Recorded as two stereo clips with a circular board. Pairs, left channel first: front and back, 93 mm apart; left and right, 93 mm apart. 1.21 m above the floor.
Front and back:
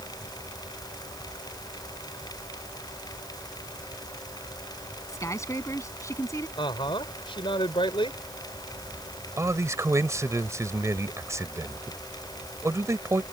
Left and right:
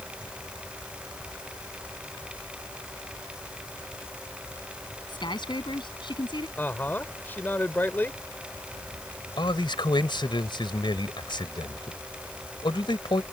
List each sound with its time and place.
5.1 s a man speaking: 55° left
6.6 s a woman speaking: 20° left
9.4 s a man speaking: 120° left